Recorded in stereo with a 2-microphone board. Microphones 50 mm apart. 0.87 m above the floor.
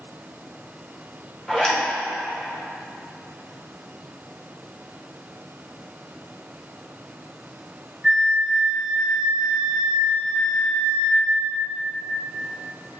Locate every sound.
1.5 s a zipper: 10° left (ahead or behind), 1.2 m
8.0 s a flute: 10° right (ahead or behind), 1.3 m